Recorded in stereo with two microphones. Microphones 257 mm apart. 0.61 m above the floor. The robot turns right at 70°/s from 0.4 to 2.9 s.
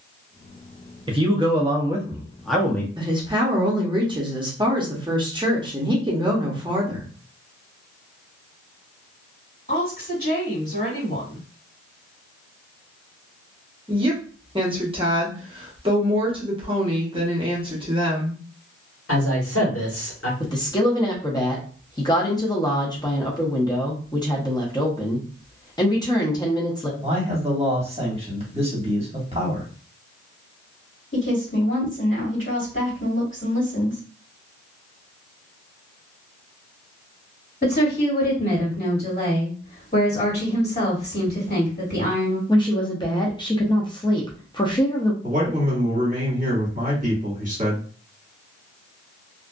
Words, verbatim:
If you will go along with me, I will meet. But his power only reaches as far as the first church, and he can go no farther. Ask Sir James or anyone. "Yep," answered Todd, though more to the pony than in answer to them. As I said this, I... With the skill of an acrobat, he got into the lodge by an upper window, which had been left open, and returned ten minutes later. Why has the law sanctioned this abuse of power? He kissed me once, and now he draws back and looks and listens. But Sir Hugh would admit of no delay, whereas Archie himself seemed to think that the iron... When she was abed, she could not sleep, for fear of the... "The white woman will remain here with my people," he said.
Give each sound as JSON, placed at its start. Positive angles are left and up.
{"t": 1.1, "sound": "a man speaking", "side_deg": -20, "distance_m": 0.7}
{"t": 3.0, "sound": "a woman speaking", "side_deg": -20, "distance_m": 0.8}
{"t": 9.7, "sound": "a woman speaking", "side_deg": 35, "distance_m": 1.8}
{"t": 13.9, "sound": "a woman speaking", "side_deg": -20, "distance_m": 0.9}
{"t": 19.1, "sound": "a man speaking", "side_deg": 60, "distance_m": 1.4}
{"t": 20.4, "sound": "a woman speaking", "side_deg": 15, "distance_m": 0.8}
{"t": 27.0, "sound": "a man speaking", "side_deg": -25, "distance_m": 1.3}
{"t": 31.1, "sound": "a woman speaking", "side_deg": 50, "distance_m": 1.6}
{"t": 37.6, "sound": "a woman speaking", "side_deg": 40, "distance_m": 1.8}
{"t": 42.5, "sound": "a woman speaking", "side_deg": 20, "distance_m": 0.5}
{"t": 45.2, "sound": "a man speaking", "side_deg": -30, "distance_m": 1.3}